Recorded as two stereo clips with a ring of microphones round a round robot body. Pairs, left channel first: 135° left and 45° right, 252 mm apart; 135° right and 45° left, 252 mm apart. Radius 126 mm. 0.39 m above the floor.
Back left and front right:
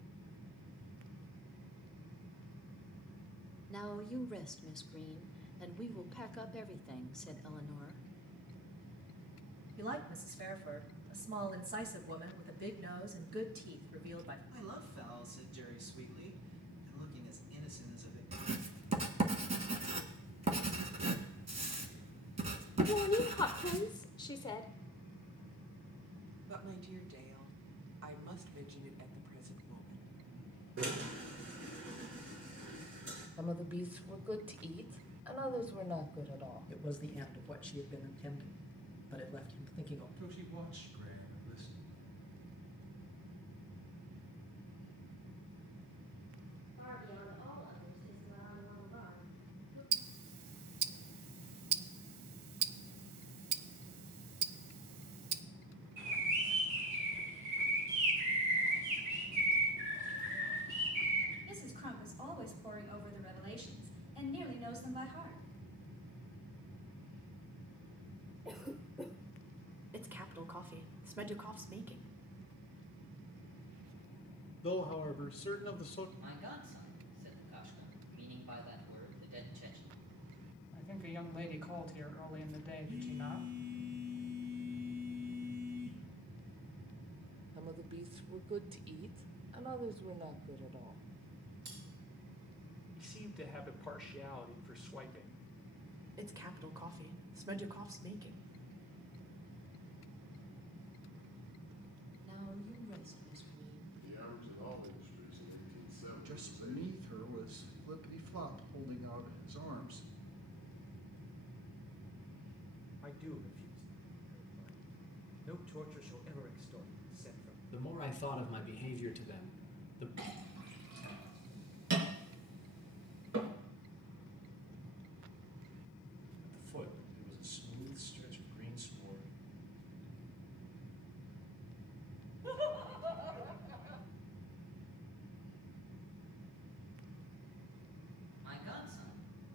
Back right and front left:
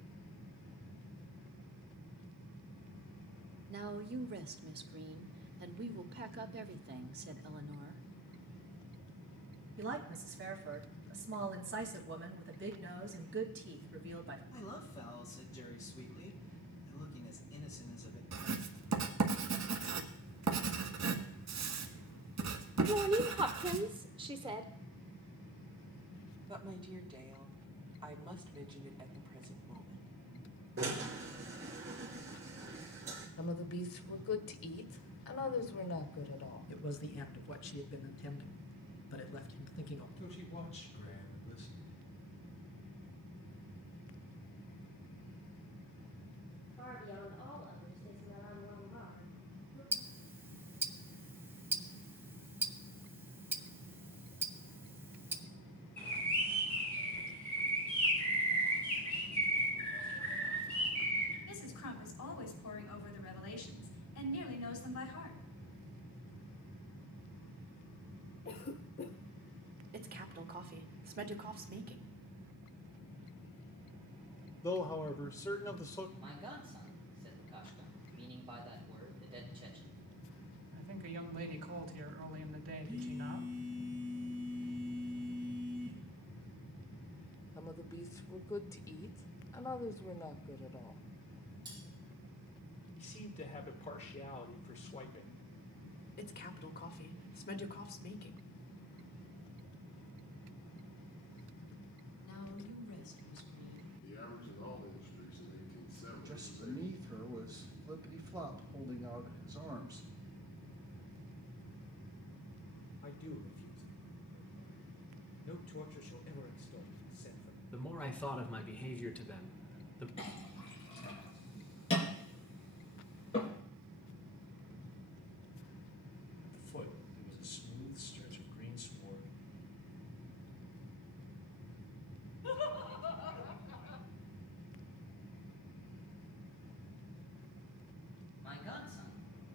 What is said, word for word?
"Now you rest, Miss Green, and we will pack up everything," said Eleanor. He liked Missus Fairford, a small, incisive woman with a big nose and good teeth revealed by... "I love fowls," said Jerry sweetly, and looking as innocent as a bit. "Morning, Hopkins," she said. "But, my dear Dale, I must mention it at the present moment." Some of the beasts were good to eat, and others were not good at all. It was the end of what she had been intending, but it left him thinking of... So she watched Gran and listened. Far beyond all others is Madame Lombard. Missus Crump is always poring over the Revelations and nearly knows them by heart. It's capital coffee. Smedyakov's making. Though, however, certain of the so... "My godson," said Lukashka, meaning by that word the dead Chechen. "I think a young lady called here early in the day, did she not?" Some of the beasts were good to eat, and others were not good at all. He seemed to have a partiality for swiping. It's capital coffee. Smedyakov's making. Now you rest, Miss Green. The average in all industries in eighteen seventy. Just beneath her was Flippity Flop holding out his arms. "I do refuse. No torture shall ever extort consent from." The more I thought of my behavior to them, the... Foot, there was a smooth stretch of green sward. "My godson,"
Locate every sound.
3.7 s a woman speaking: 50° left, 0.9 m
9.8 s a woman speaking: 5° left, 2.5 m
14.5 s a man speaking: 60° right, 3 m
18.3 s writing: 20° left, 1.5 m
22.8 s a woman speaking: 85° left, 1.0 m
26.5 s a woman speaking: 20° right, 2.0 m
30.8 s a drill: straight ahead, 4.5 m
33.4 s a woman speaking: 125° right, 1.5 m
36.7 s a man speaking: 140° right, 2 m
40.2 s a man speaking: 70° right, 6.5 m
46.8 s a woman speaking: 50° right, 6 m
49.9 s ticking: 35° right, 0.6 m
56.0 s a bird: 50° right, 7 m
61.5 s a woman speaking: 110° right, 5.5 m
68.5 s a cough: 135° right, 0.9 m
69.9 s a woman speaking: 30° left, 1.3 m
74.6 s a man speaking: 165° left, 0.9 m
76.2 s a man speaking: 25° right, 6 m
80.7 s a woman speaking: 50° left, 2.5 m
82.8 s a phone buzzing: 30° right, 3 m
87.5 s a woman speaking: 75° right, 0.8 m
91.7 s cutlery clinking: 30° right, 8 m
93.0 s a man speaking: 130° right, 1.3 m
96.2 s a woman speaking: 115° right, 1.3 m
102.2 s a woman speaking: 110° right, 4 m
104.0 s a man speaking: 80° right, 8 m
106.2 s a man speaking: 25° right, 1.6 m
113.0 s a man speaking: 130° right, 1.3 m
117.7 s a man speaking: 145° left, 1.4 m
120.2 s a clink: 65° right, 3.5 m
126.4 s a man speaking: 90° right, 3 m
132.4 s laughter: 120° right, 1.8 m
138.4 s a man speaking: 50° right, 8 m